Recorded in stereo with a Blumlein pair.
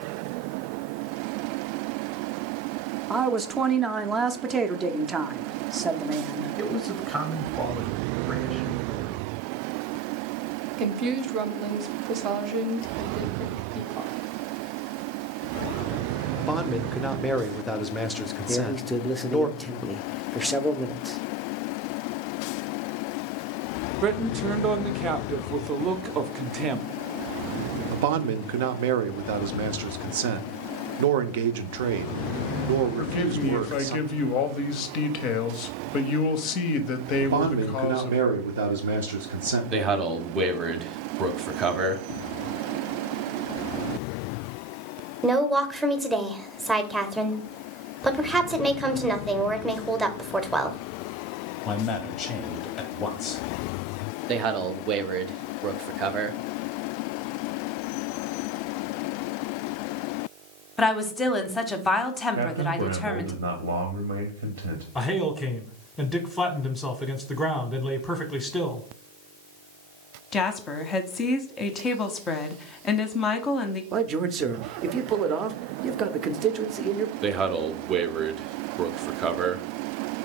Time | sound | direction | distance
3.1 | a woman speaking | 15° right | 0.5 m
6.6 | a man speaking | straight ahead | 0.9 m
10.8 | a woman speaking | 30° right | 0.7 m
16.4 | a man speaking | straight ahead | 0.6 m
18.5 | a man speaking | 5° left | 0.6 m
24.0 | a man speaking | 25° right | 0.6 m
27.9 | a man speaking | 55° right | 0.5 m
33.0 | a man speaking | 40° left | 0.6 m
37.2 | a man speaking | 65° right | 0.5 m
39.7 | a man speaking | 30° right | 0.8 m
45.2 | a woman speaking | 5° right | 0.8 m
51.6 | a man speaking | 25° left | 0.7 m
54.3 | a man speaking | 35° right | 0.6 m
60.8 | a woman speaking | 10° left | 0.8 m
62.4 | a man speaking | 70° right | 0.8 m
65.0 | a man speaking | 10° left | 0.8 m
70.3 | a woman speaking | 25° left | 0.7 m
73.9 | a man speaking | 30° right | 0.6 m
77.2 | a man speaking | 25° right | 0.6 m